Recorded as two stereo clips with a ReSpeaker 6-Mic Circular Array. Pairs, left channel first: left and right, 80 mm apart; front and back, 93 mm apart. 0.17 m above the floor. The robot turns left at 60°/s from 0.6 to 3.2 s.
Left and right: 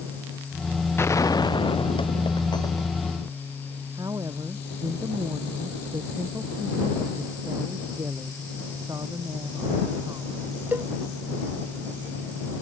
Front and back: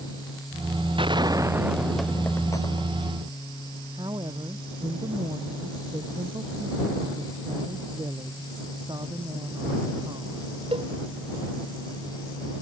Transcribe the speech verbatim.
However, in the morning, the temple people of the Spanish village saw the man on the car.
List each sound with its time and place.
1.0 s a gunshot: 150° left; by 3.4 s 20° left
3.9 s a woman speaking: 140° right
10.7 s a cowbell: 160° right